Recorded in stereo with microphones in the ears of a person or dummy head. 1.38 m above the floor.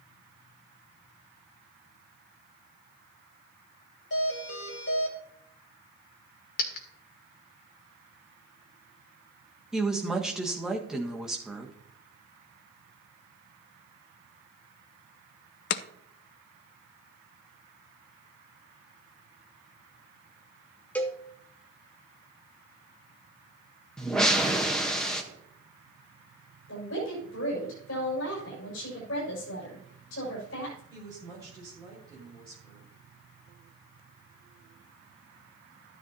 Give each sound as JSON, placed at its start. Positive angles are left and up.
{"t": 4.1, "sound": "a doorbell", "side_deg": 65, "distance_m": 3.5}
{"t": 6.6, "sound": "a dropped coin", "side_deg": 60, "distance_m": 1.6}
{"t": 9.7, "sound": "a woman speaking", "side_deg": -5, "distance_m": 1.5}
{"t": 15.7, "sound": "chopping", "side_deg": 65, "distance_m": 0.6}
{"t": 20.9, "sound": "a cowbell", "side_deg": 0, "distance_m": 0.7}
{"t": 24.0, "sound": "a whoosh", "side_deg": 5, "distance_m": 1.1}
{"t": 26.7, "sound": "a woman speaking", "side_deg": 65, "distance_m": 5.0}
{"t": 30.9, "sound": "a woman speaking", "side_deg": -25, "distance_m": 6.0}